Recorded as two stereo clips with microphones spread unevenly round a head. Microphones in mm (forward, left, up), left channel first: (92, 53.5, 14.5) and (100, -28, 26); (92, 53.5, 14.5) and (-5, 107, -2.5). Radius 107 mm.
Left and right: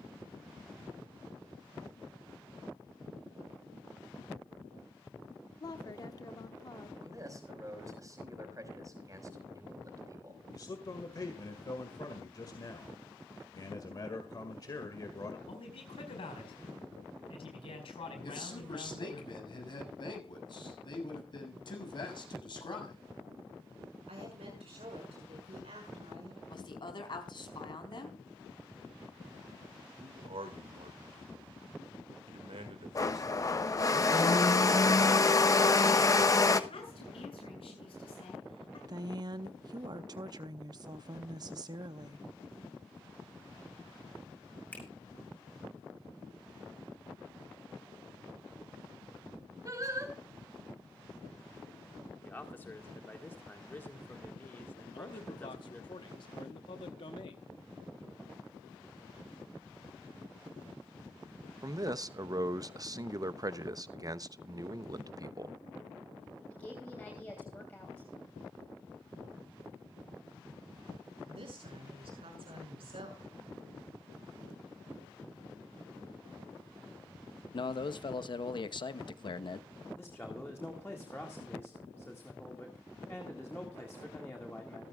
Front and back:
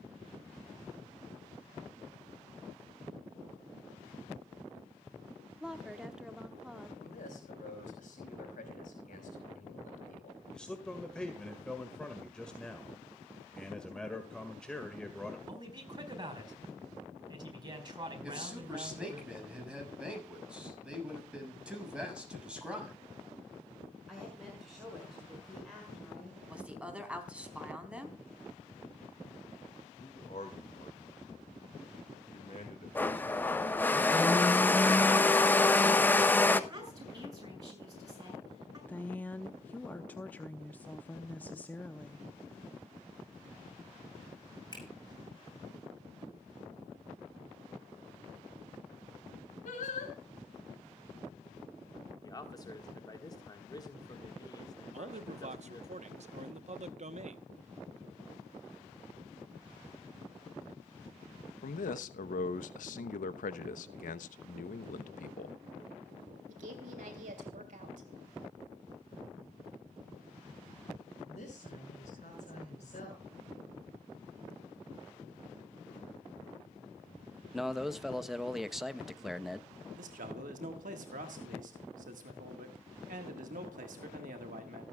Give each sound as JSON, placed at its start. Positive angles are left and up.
{"t": 5.6, "sound": "a woman speaking", "azimuth_deg": 75, "distance_m": 0.9}
{"t": 7.0, "sound": "a man speaking", "azimuth_deg": -35, "distance_m": 5.0}
{"t": 10.5, "sound": "a man speaking", "azimuth_deg": 55, "distance_m": 1.9}
{"t": 15.5, "sound": "a man speaking", "azimuth_deg": 100, "distance_m": 5.0}
{"t": 18.2, "sound": "a man speaking", "azimuth_deg": 70, "distance_m": 6.5}
{"t": 24.1, "sound": "a woman speaking", "azimuth_deg": -120, "distance_m": 6.0}
{"t": 26.5, "sound": "a woman speaking", "azimuth_deg": 70, "distance_m": 4.0}
{"t": 30.0, "sound": "a man speaking", "azimuth_deg": -90, "distance_m": 1.8}
{"t": 33.0, "sound": "a blender", "azimuth_deg": 45, "distance_m": 1.2}
{"t": 36.7, "sound": "a woman speaking", "azimuth_deg": 95, "distance_m": 7.5}
{"t": 38.9, "sound": "a woman speaking", "azimuth_deg": -110, "distance_m": 0.5}
{"t": 44.7, "sound": "a finger snap", "azimuth_deg": 25, "distance_m": 6.0}
{"t": 49.6, "sound": "singing", "azimuth_deg": -35, "distance_m": 4.0}
{"t": 52.2, "sound": "a man speaking", "azimuth_deg": 30, "distance_m": 1.6}
{"t": 54.9, "sound": "a man speaking", "azimuth_deg": 135, "distance_m": 0.9}
{"t": 61.6, "sound": "a man speaking", "azimuth_deg": -35, "distance_m": 0.8}
{"t": 66.5, "sound": "a woman speaking", "azimuth_deg": 175, "distance_m": 2.5}
{"t": 71.3, "sound": "a woman speaking", "azimuth_deg": -90, "distance_m": 6.5}
{"t": 77.5, "sound": "a man speaking", "azimuth_deg": 65, "distance_m": 1.0}
{"t": 80.0, "sound": "a man speaking", "azimuth_deg": 175, "distance_m": 1.7}